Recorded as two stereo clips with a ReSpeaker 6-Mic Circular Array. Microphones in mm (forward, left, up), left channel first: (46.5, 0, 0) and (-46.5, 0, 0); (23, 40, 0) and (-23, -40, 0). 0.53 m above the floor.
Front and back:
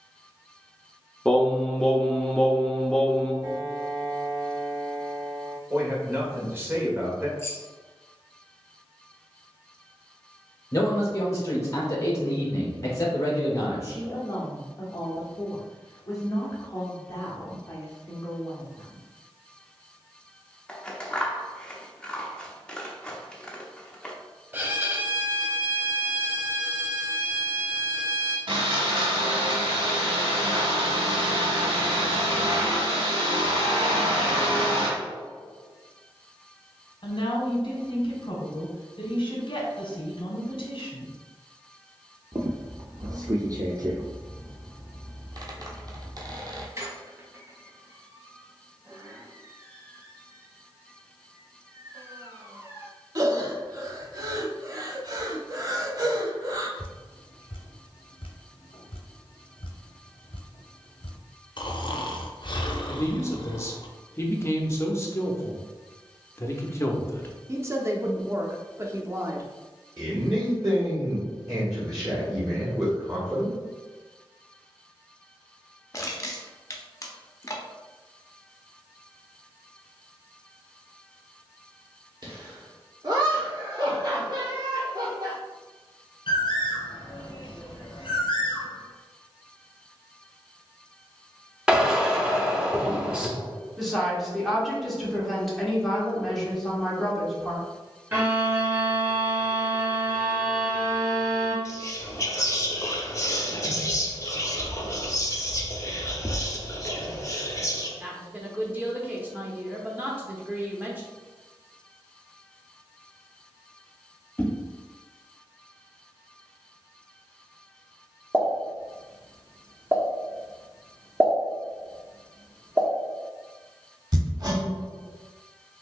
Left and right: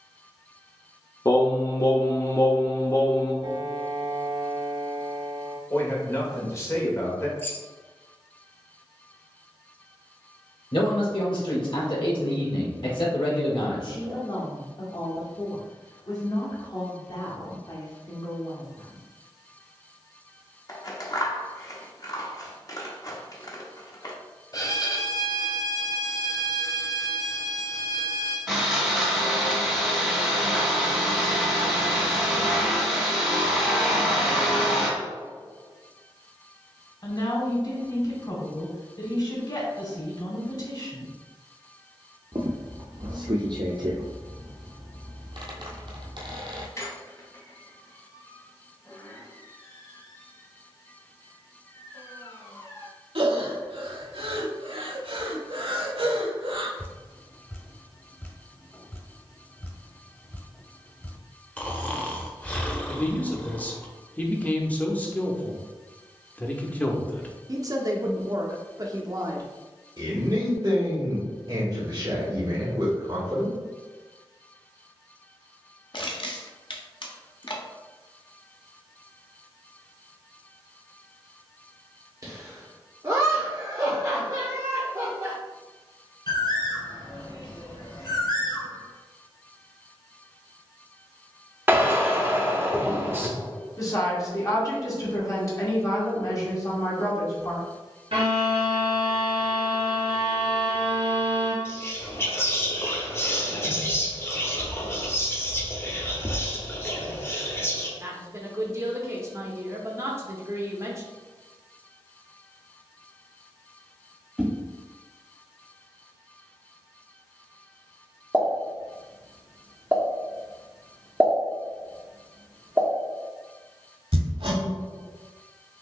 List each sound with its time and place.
1.2 s singing: 80° left, 0.7 m
3.4 s a piano: 135° right, 0.7 m
5.7 s a man speaking: 115° left, 1.4 m
7.4 s keys jangling: 20° left, 0.5 m
10.7 s a man speaking: 50° left, 1.6 m
13.8 s a woman speaking: 40° left, 1.0 m
20.7 s scissors: 70° left, 0.7 m
24.5 s a violin: 110° left, 0.7 m
28.5 s sawing: 155° left, 1.4 m
37.0 s a woman speaking: 25° left, 1.7 m
42.3 s a squeak: 140° right, 1.0 m
46.8 s a squeak: 120° left, 1.1 m
53.1 s breathing: 135° right, 0.7 m
56.8 s dripping: 5° right, 0.8 m
61.6 s snoring: 10° right, 0.6 m
62.9 s a man speaking: 5° left, 0.7 m
67.5 s a woman speaking: 140° right, 0.8 m
70.0 s a man speaking: 145° right, 1.8 m
75.9 s crushing: 50° left, 0.7 m
82.2 s laughter: 160° right, 1.6 m
86.3 s a bird: 30° left, 1.5 m
91.7 s a drill: 115° right, 0.9 m
93.8 s a woman speaking: 90° left, 1.5 m
98.1 s a violin: 120° right, 1.6 m
101.7 s whispering: 20° left, 0.9 m
108.0 s a woman speaking: 130° right, 1.0 m
114.4 s a whoosh: 40° right, 1.2 m
118.3 s a pop: 165° right, 1.3 m
124.1 s hammering: 135° right, 1.0 m